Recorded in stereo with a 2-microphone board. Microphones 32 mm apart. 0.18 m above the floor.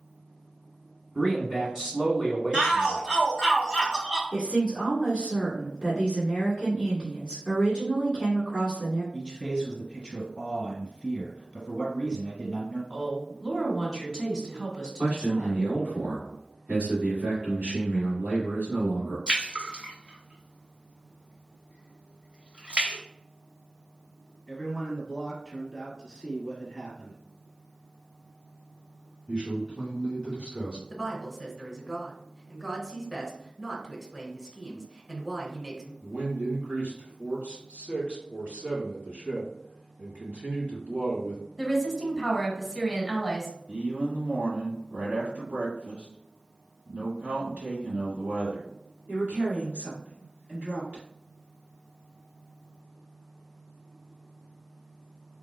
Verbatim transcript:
Green backed slowly away from ow, ow, ow, ow. It seems almost certain that these American Indians originally came across the neck. Each face was a picture of awe and fear, but for what reason I did not know. Oh, Laura wants your taste to help us to question in the old form as to the effect of machinery on labor is no longer. Everyone in the block turned out to see what had happened. He showed plainly the disgust. The Bible says there is a God, and God sees best not to explain his schemes and why he makes... The wind increased force six or seven at the ship and continued to blow with... The resisting power of the Syrian allies. Even in the morning, right after breakfast, no count taken of the weather. They were carrying something and dropped it.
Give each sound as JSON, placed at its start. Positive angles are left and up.
{"t": 1.1, "sound": "a man speaking", "side_deg": -10, "distance_m": 1.7}
{"t": 2.5, "sound": "a shout", "side_deg": -20, "distance_m": 1.0}
{"t": 4.3, "sound": "a woman speaking", "side_deg": -35, "distance_m": 1.9}
{"t": 9.1, "sound": "a man speaking", "side_deg": 30, "distance_m": 1.7}
{"t": 12.9, "sound": "a woman speaking", "side_deg": -25, "distance_m": 1.5}
{"t": 15.0, "sound": "a man speaking", "side_deg": -40, "distance_m": 1.8}
{"t": 19.3, "sound": "a splash", "side_deg": -35, "distance_m": 1.2}
{"t": 24.5, "sound": "a man speaking", "side_deg": 15, "distance_m": 1.5}
{"t": 29.3, "sound": "a man speaking", "side_deg": -25, "distance_m": 2.0}
{"t": 30.9, "sound": "a woman speaking", "side_deg": -10, "distance_m": 1.1}
{"t": 36.0, "sound": "a man speaking", "side_deg": -55, "distance_m": 1.9}
{"t": 41.6, "sound": "a woman speaking", "side_deg": 5, "distance_m": 1.1}
{"t": 43.7, "sound": "a man speaking", "side_deg": -50, "distance_m": 1.8}
{"t": 49.1, "sound": "a woman speaking", "side_deg": -50, "distance_m": 1.9}